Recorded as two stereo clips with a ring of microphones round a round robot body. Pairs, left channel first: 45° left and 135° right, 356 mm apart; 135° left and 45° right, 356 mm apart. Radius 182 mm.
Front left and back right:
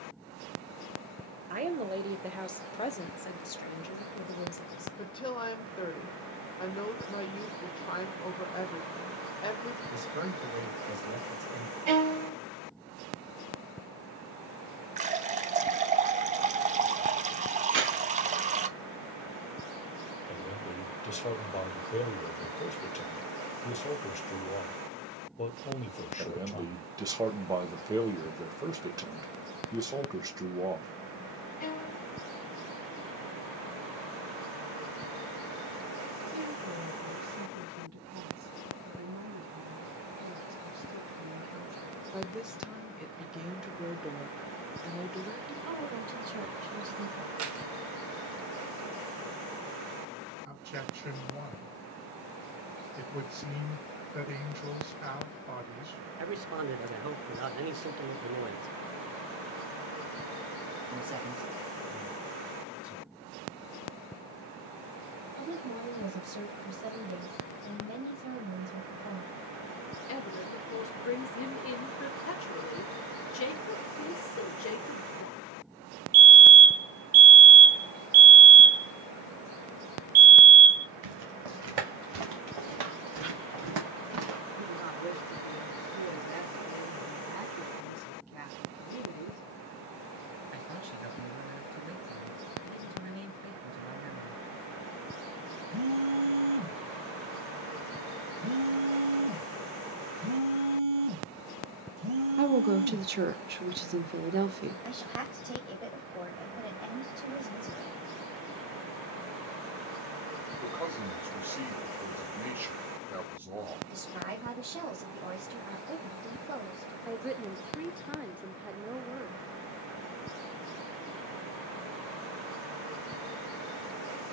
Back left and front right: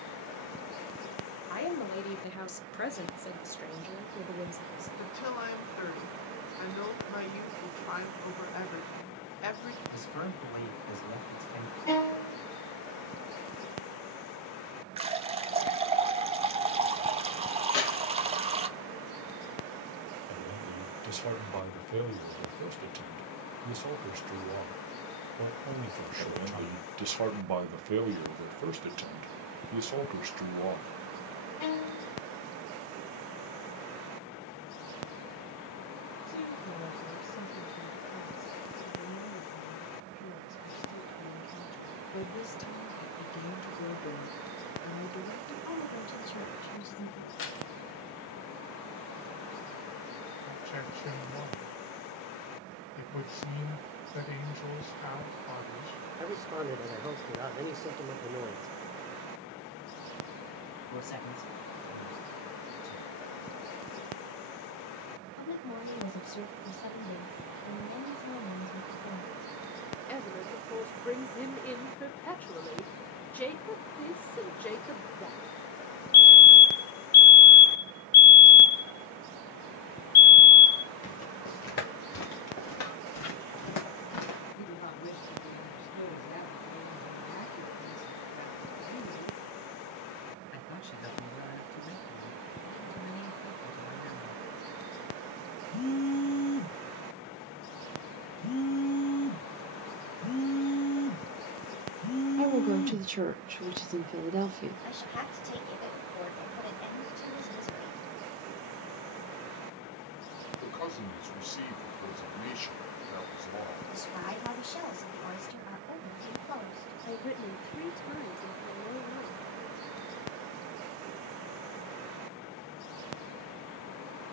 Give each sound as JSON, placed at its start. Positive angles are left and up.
{"t": 1.5, "sound": "a woman speaking", "azimuth_deg": 160, "distance_m": 1.6}
{"t": 5.0, "sound": "a woman speaking", "azimuth_deg": 120, "distance_m": 1.3}
{"t": 9.9, "sound": "a man speaking", "azimuth_deg": 170, "distance_m": 3.0}
{"t": 11.9, "sound": "a violin", "azimuth_deg": -145, "distance_m": 1.5}
{"t": 15.0, "sound": "a running tap", "azimuth_deg": -95, "distance_m": 0.7}
{"t": 17.7, "sound": "keys jangling", "azimuth_deg": 165, "distance_m": 3.0}
{"t": 20.3, "sound": "a man speaking", "azimuth_deg": -25, "distance_m": 1.9}
{"t": 26.2, "sound": "a man speaking", "azimuth_deg": -55, "distance_m": 1.6}
{"t": 31.6, "sound": "a violin", "azimuth_deg": 115, "distance_m": 0.8}
{"t": 36.3, "sound": "a woman speaking", "azimuth_deg": 180, "distance_m": 2.5}
{"t": 42.1, "sound": "a woman speaking", "azimuth_deg": 140, "distance_m": 1.3}
{"t": 45.6, "sound": "a woman speaking", "azimuth_deg": 175, "distance_m": 4.0}
{"t": 47.4, "sound": "keys jangling", "azimuth_deg": -175, "distance_m": 1.4}
{"t": 50.5, "sound": "a man speaking", "azimuth_deg": 160, "distance_m": 4.0}
{"t": 56.2, "sound": "a man speaking", "azimuth_deg": -120, "distance_m": 1.1}
{"t": 60.9, "sound": "a man speaking", "azimuth_deg": 150, "distance_m": 4.0}
{"t": 65.4, "sound": "a woman speaking", "azimuth_deg": 180, "distance_m": 2.5}
{"t": 70.1, "sound": "a woman speaking", "azimuth_deg": 50, "distance_m": 1.3}
{"t": 76.1, "sound": "a fire alarm", "azimuth_deg": 145, "distance_m": 3.5}
{"t": 81.0, "sound": "footsteps", "azimuth_deg": -155, "distance_m": 3.0}
{"t": 84.5, "sound": "a man speaking", "azimuth_deg": -155, "distance_m": 3.5}
{"t": 90.5, "sound": "a man speaking", "azimuth_deg": -165, "distance_m": 4.5}
{"t": 95.7, "sound": "a phone buzzing", "azimuth_deg": -175, "distance_m": 3.5}
{"t": 102.4, "sound": "a woman speaking", "azimuth_deg": -95, "distance_m": 1.0}
{"t": 104.8, "sound": "a woman speaking", "azimuth_deg": 135, "distance_m": 2.5}
{"t": 110.6, "sound": "a man speaking", "azimuth_deg": 140, "distance_m": 2.0}
{"t": 113.9, "sound": "a woman speaking", "azimuth_deg": 160, "distance_m": 3.5}
{"t": 117.0, "sound": "a woman speaking", "azimuth_deg": 145, "distance_m": 0.9}